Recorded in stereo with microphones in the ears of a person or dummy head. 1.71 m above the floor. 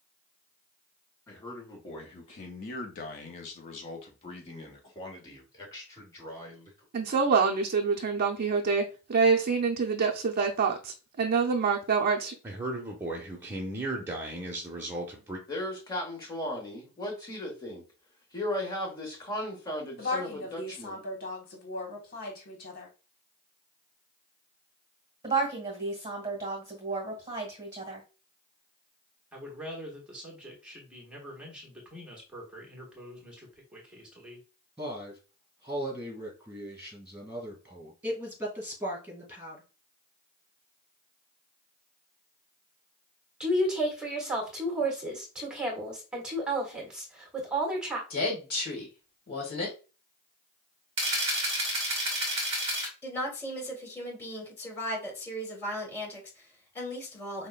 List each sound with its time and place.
1.3 s a man speaking: 20° left (ahead or behind), 1.2 m; by 6.8 s 15° left (ahead or behind), 2.5 m
6.9 s a woman speaking: 40° right (ahead or behind), 0.5 m
12.4 s a man speaking: 15° right (ahead or behind), 0.7 m
15.5 s a man speaking: 25° left (ahead or behind), 1.2 m
20.0 s a woman speaking: 50° left (ahead or behind), 1.3 m
25.2 s a woman speaking: 15° right (ahead or behind), 1.5 m
29.3 s a man speaking: centre (ahead or behind), 1.3 m
34.8 s a man speaking: 10° right (ahead or behind), 2.5 m
38.0 s a woman speaking: 15° right (ahead or behind), 2.5 m
43.4 s a woman speaking: centre (ahead or behind), 1.4 m
48.1 s a woman speaking: 50° left (ahead or behind), 1.3 m
51.0 s a camera shutter: 25° right (ahead or behind), 1.2 m
53.0 s a woman speaking: 10° left (ahead or behind), 2.5 m